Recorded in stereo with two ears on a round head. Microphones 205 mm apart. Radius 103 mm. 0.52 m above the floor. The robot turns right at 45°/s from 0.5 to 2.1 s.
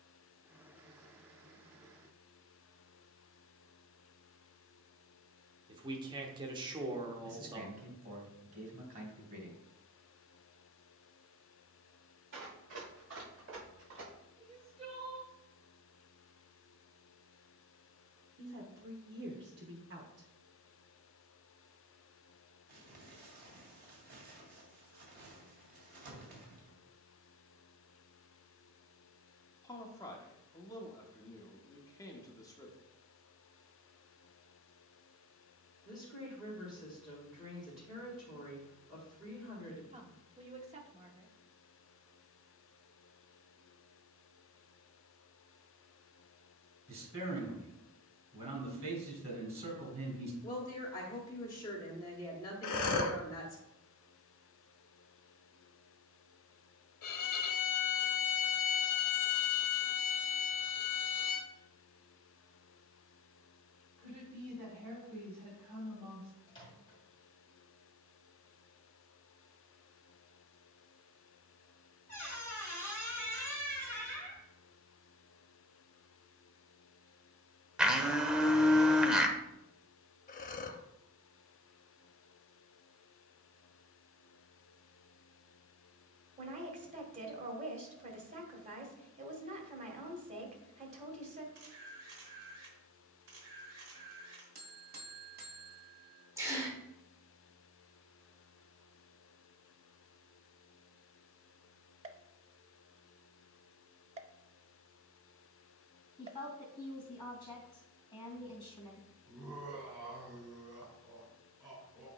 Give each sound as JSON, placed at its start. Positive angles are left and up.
{"t": 5.7, "sound": "a man speaking", "side_deg": -20, "distance_m": 0.9}
{"t": 7.2, "sound": "a man speaking", "side_deg": -35, "distance_m": 3.0}
{"t": 12.3, "sound": "running footsteps", "side_deg": -60, "distance_m": 4.0}
{"t": 14.4, "sound": "crying", "side_deg": -30, "distance_m": 2.0}
{"t": 18.4, "sound": "a woman speaking", "side_deg": -45, "distance_m": 1.2}
{"t": 22.7, "sound": "crumpling", "side_deg": -45, "distance_m": 2.5}
{"t": 29.6, "sound": "a man speaking", "side_deg": 15, "distance_m": 0.9}
{"t": 35.9, "sound": "a woman speaking", "side_deg": -5, "distance_m": 2.0}
{"t": 39.9, "sound": "a woman speaking", "side_deg": -30, "distance_m": 1.1}
{"t": 46.9, "sound": "a man speaking", "side_deg": -30, "distance_m": 3.5}
{"t": 50.4, "sound": "a woman speaking", "side_deg": 15, "distance_m": 1.1}
{"t": 52.6, "sound": "breathing", "side_deg": 65, "distance_m": 0.9}
{"t": 57.0, "sound": "a violin", "side_deg": 75, "distance_m": 0.9}
{"t": 64.0, "sound": "a woman speaking", "side_deg": -40, "distance_m": 3.0}
{"t": 66.5, "sound": "a microwave", "side_deg": 20, "distance_m": 2.0}
{"t": 72.1, "sound": "a squeak", "side_deg": 10, "distance_m": 2.5}
{"t": 77.8, "sound": "a blender", "side_deg": -5, "distance_m": 0.6}
{"t": 80.3, "sound": "breathing", "side_deg": 35, "distance_m": 0.5}
{"t": 86.4, "sound": "a woman speaking", "side_deg": -30, "distance_m": 2.0}
{"t": 91.5, "sound": "a camera shutter", "side_deg": -65, "distance_m": 2.5}
{"t": 94.5, "sound": "a buzzer", "side_deg": -40, "distance_m": 1.5}
{"t": 96.4, "sound": "a gasp", "side_deg": -10, "distance_m": 1.4}
{"t": 102.0, "sound": "a pop", "side_deg": -25, "distance_m": 0.5}
{"t": 106.2, "sound": "a woman speaking", "side_deg": 15, "distance_m": 2.5}
{"t": 109.3, "sound": "laughter", "side_deg": -15, "distance_m": 2.5}